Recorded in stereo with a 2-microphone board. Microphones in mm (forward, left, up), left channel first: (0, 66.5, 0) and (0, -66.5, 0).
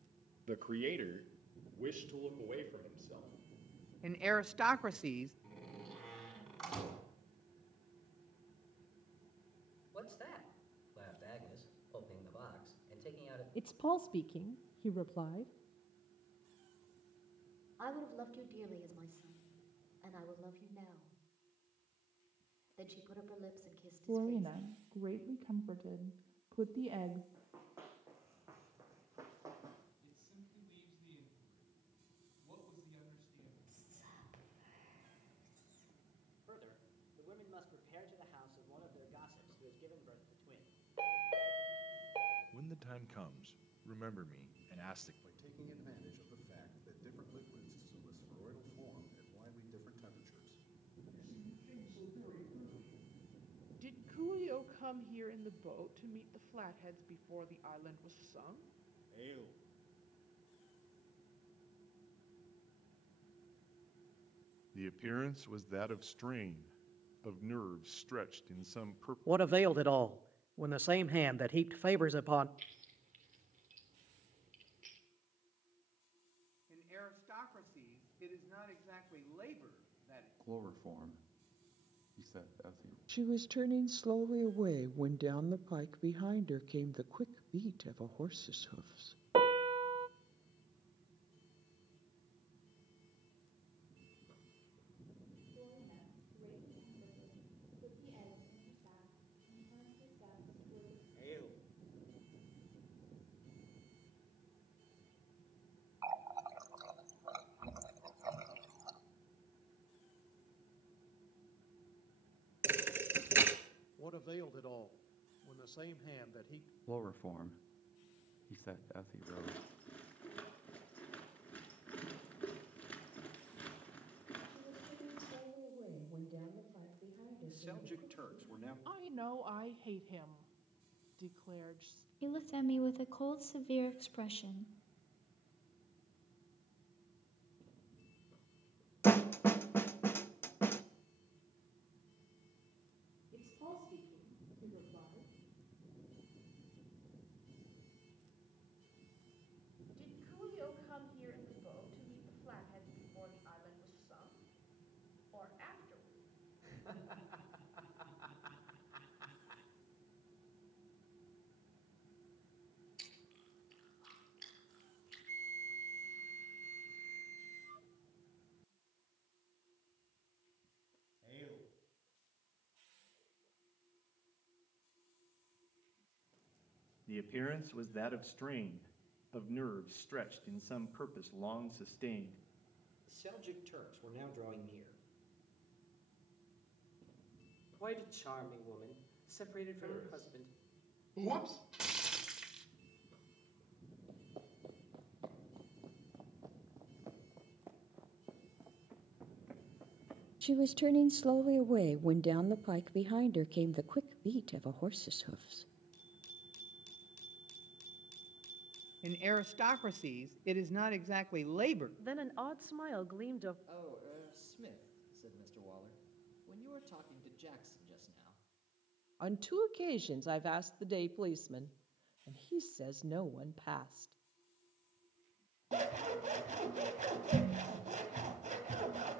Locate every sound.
0.5 s a man speaking: 85° right, 0.9 m; by 3.3 s 80° right, 5 m
4.0 s a man speaking: 5° right (ahead or behind), 0.6 m
5.4 s a door slam: 5° left (ahead or behind), 7.5 m
9.9 s a man speaking: 10° left (ahead or behind), 6.5 m
13.6 s a woman speaking: 40° left (ahead or behind), 0.6 m
17.8 s a woman speaking: 15° right (ahead or behind), 5 m
24.1 s a woman speaking: 45° right (ahead or behind), 1.2 m
27.3 s running footsteps: 20° right (ahead or behind), 6 m; by 29.9 s 25° right (ahead or behind), 3.5 m
30.0 s a man speaking: 40° right (ahead or behind), 8.5 m
33.7 s whispering: 75° right (ahead or behind), 7.5 m
36.5 s a man speaking: 45° right (ahead or behind), 4 m
41.0 s a chime: 40° right (ahead or behind), 3.5 m
42.5 s a man speaking: 5° left (ahead or behind), 0.9 m
45.2 s a man speaking: 25° right (ahead or behind), 5.5 m
51.1 s a man speaking: 80° right, 7 m
53.8 s a woman speaking: 75° right (ahead or behind), 1.3 m
59.1 s a man speaking: 50° right (ahead or behind), 1.7 m
64.7 s a man speaking: centre (ahead or behind), 0.5 m
69.3 s a man speaking: 15° right (ahead or behind), 0.5 m
72.6 s keys jangling: 80° right, 3.5 m
76.7 s a man speaking: 15° right (ahead or behind), 3.5 m
80.4 s a man speaking: 30° right (ahead or behind), 1.6 m
83.1 s a woman speaking: 35° right (ahead or behind), 0.5 m
89.3 s a piano: 40° right (ahead or behind), 0.5 m
95.5 s a woman speaking: 45° right (ahead or behind), 4.5 m
101.2 s a man speaking: 25° left (ahead or behind), 3 m
106.0 s a running tap: 25° right (ahead or behind), 0.9 m
112.6 s a thud: 15° right (ahead or behind), 1.3 m
114.0 s a man speaking: 35° left (ahead or behind), 1.0 m
116.9 s a man speaking: 15° left (ahead or behind), 0.8 m
119.2 s a rattle: 10° left (ahead or behind), 3.5 m
124.5 s a woman speaking: 45° right (ahead or behind), 6.5 m
127.5 s a man speaking: 10° right (ahead or behind), 3.5 m
128.8 s a woman speaking: 40° right (ahead or behind), 0.8 m
132.2 s a woman speaking: 50° left (ahead or behind), 1.2 m
139.0 s a snare drum: 15° left (ahead or behind), 0.7 m
143.3 s a woman speaking: 75° right (ahead or behind), 4.5 m
150.0 s a woman speaking: 5° right (ahead or behind), 8.5 m
156.6 s laughter: 25° right (ahead or behind), 6.5 m
163.0 s chewing: 5° left (ahead or behind), 9 m
165.3 s a flute: 65° right (ahead or behind), 0.7 m
171.2 s a man speaking: 35° right (ahead or behind), 7.5 m
177.1 s a man speaking: 15° left (ahead or behind), 1.7 m
183.1 s a man speaking: 70° right (ahead or behind), 3.5 m
187.8 s a man speaking: 20° left (ahead or behind), 3 m
189.8 s a man speaking: 75° right (ahead or behind), 4.5 m
191.2 s breaking glass: 5° right (ahead or behind), 2.5 m
194.1 s footsteps: 45° right (ahead or behind), 1.8 m; by 200.2 s 5° right (ahead or behind), 3.5 m
200.4 s a woman speaking: 40° right (ahead or behind), 0.5 m
205.9 s a bicycle bell: 5° left (ahead or behind), 9 m
209.0 s a man speaking: 65° right (ahead or behind), 0.7 m
212.0 s a woman speaking: 15° right (ahead or behind), 0.7 m
213.7 s a man speaking: 50° right (ahead or behind), 2 m
219.2 s a woman speaking: 40° right (ahead or behind), 0.6 m
225.7 s scissors: 65° right (ahead or behind), 2.5 m